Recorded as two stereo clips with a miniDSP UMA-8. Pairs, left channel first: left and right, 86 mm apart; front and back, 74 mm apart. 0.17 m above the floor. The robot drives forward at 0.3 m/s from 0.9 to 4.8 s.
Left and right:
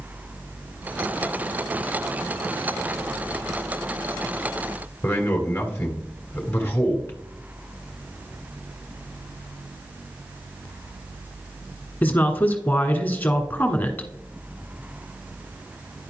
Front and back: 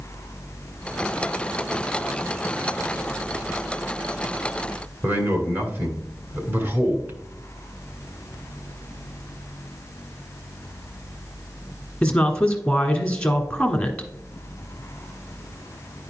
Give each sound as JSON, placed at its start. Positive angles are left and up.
{"t": 5.0, "sound": "a man speaking", "azimuth_deg": 135, "distance_m": 1.7}
{"t": 12.0, "sound": "a woman speaking", "azimuth_deg": 55, "distance_m": 1.3}